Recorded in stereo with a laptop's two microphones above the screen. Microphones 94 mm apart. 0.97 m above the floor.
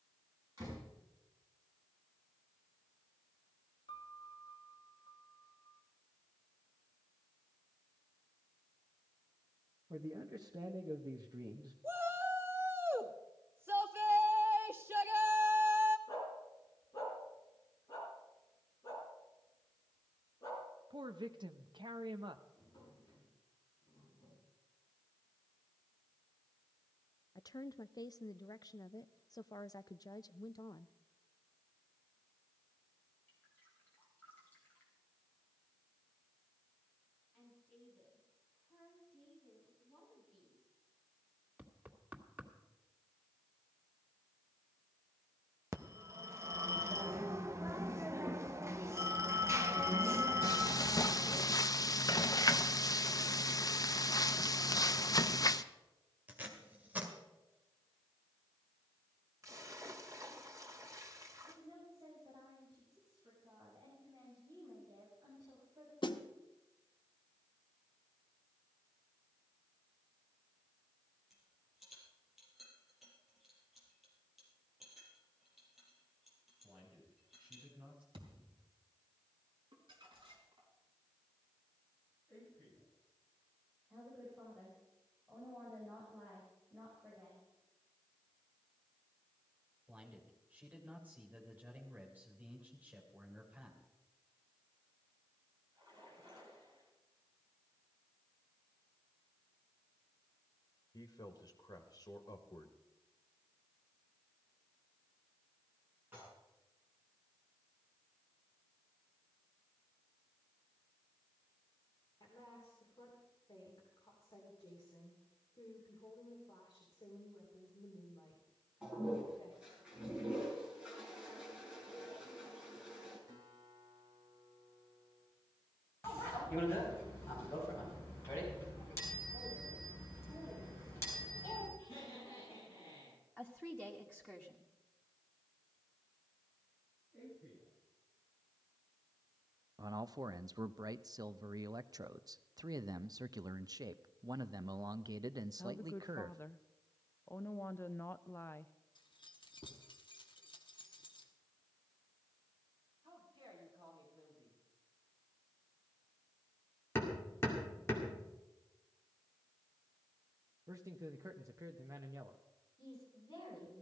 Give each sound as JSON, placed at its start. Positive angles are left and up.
{"t": 0.6, "sound": "a door slam", "side_deg": -40, "distance_m": 7.0}
{"t": 3.9, "sound": "a piano", "side_deg": 75, "distance_m": 1.2}
{"t": 9.9, "sound": "a man speaking", "side_deg": -40, "distance_m": 1.0}
{"t": 11.8, "sound": "a shout", "side_deg": -25, "distance_m": 1.7}
{"t": 16.1, "sound": "a dog barking", "side_deg": 35, "distance_m": 5.0}
{"t": 20.9, "sound": "a woman speaking", "side_deg": -55, "distance_m": 0.8}
{"t": 22.6, "sound": "a drawer", "side_deg": 40, "distance_m": 7.0}
{"t": 27.4, "sound": "a woman speaking", "side_deg": 45, "distance_m": 0.5}
{"t": 33.3, "sound": "dripping", "side_deg": 20, "distance_m": 4.5}
{"t": 37.3, "sound": "a woman speaking", "side_deg": 10, "distance_m": 7.5}
{"t": 41.6, "sound": "knocking", "side_deg": -15, "distance_m": 1.8}
{"t": 45.7, "sound": "a phone ringing", "side_deg": -30, "distance_m": 0.6}
{"t": 50.4, "sound": "frying", "side_deg": 40, "distance_m": 0.7}
{"t": 56.3, "sound": "tape being pulled", "side_deg": -20, "distance_m": 1.9}
{"t": 59.4, "sound": "a splash", "side_deg": -35, "distance_m": 1.6}
{"t": 61.4, "sound": "a woman speaking", "side_deg": -40, "distance_m": 7.0}
{"t": 66.0, "sound": "a snare drum", "side_deg": 60, "distance_m": 1.0}
{"t": 71.3, "sound": "a rattle", "side_deg": -5, "distance_m": 5.5}
{"t": 76.6, "sound": "a man speaking", "side_deg": -15, "distance_m": 6.5}
{"t": 78.1, "sound": "a thud", "side_deg": -60, "distance_m": 2.5}
{"t": 79.7, "sound": "crumpling", "side_deg": -55, "distance_m": 3.5}
{"t": 82.3, "sound": "a man speaking", "side_deg": 20, "distance_m": 7.5}
{"t": 83.9, "sound": "a woman speaking", "side_deg": -5, "distance_m": 5.5}
{"t": 89.9, "sound": "a man speaking", "side_deg": -20, "distance_m": 3.5}
{"t": 95.8, "sound": "a splash", "side_deg": -45, "distance_m": 7.5}
{"t": 100.9, "sound": "a man speaking", "side_deg": 45, "distance_m": 1.5}
{"t": 106.1, "sound": "dishes clattering", "side_deg": -25, "distance_m": 8.0}
{"t": 112.2, "sound": "a woman speaking", "side_deg": 40, "distance_m": 3.0}
{"t": 118.8, "sound": "a toilet flushing", "side_deg": -10, "distance_m": 5.0}
{"t": 123.3, "sound": "a guitar", "side_deg": -45, "distance_m": 3.0}
{"t": 126.0, "sound": "a bicycle bell", "side_deg": 30, "distance_m": 4.0}
{"t": 131.8, "sound": "laughter", "side_deg": 40, "distance_m": 7.5}
{"t": 133.4, "sound": "a woman speaking", "side_deg": 0, "distance_m": 1.4}
{"t": 137.1, "sound": "a man speaking", "side_deg": -5, "distance_m": 9.0}
{"t": 139.8, "sound": "a man speaking", "side_deg": -40, "distance_m": 0.5}
{"t": 145.6, "sound": "a woman speaking", "side_deg": 25, "distance_m": 0.6}
{"t": 148.9, "sound": "keys jangling", "side_deg": 60, "distance_m": 1.2}
{"t": 153.0, "sound": "a man speaking", "side_deg": -40, "distance_m": 8.0}
{"t": 156.9, "sound": "hammering", "side_deg": 25, "distance_m": 2.5}
{"t": 160.7, "sound": "a man speaking", "side_deg": -30, "distance_m": 0.9}
{"t": 162.8, "sound": "a woman speaking", "side_deg": 45, "distance_m": 9.0}